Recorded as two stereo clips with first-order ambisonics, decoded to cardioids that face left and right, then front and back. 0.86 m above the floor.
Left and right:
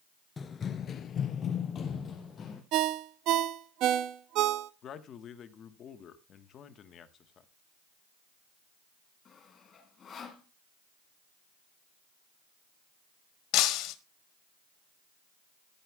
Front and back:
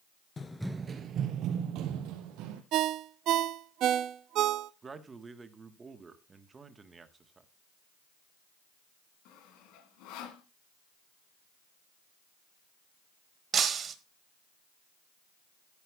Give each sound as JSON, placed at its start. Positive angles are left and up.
{"t": 0.4, "sound": "running footsteps", "azimuth_deg": 45, "distance_m": 0.8}
{"t": 2.7, "sound": "a ringtone", "azimuth_deg": -130, "distance_m": 0.6}
{"t": 4.8, "sound": "a man speaking", "azimuth_deg": 115, "distance_m": 1.0}
{"t": 9.2, "sound": "sawing", "azimuth_deg": 25, "distance_m": 2.5}
{"t": 13.5, "sound": "breaking glass", "azimuth_deg": 120, "distance_m": 1.3}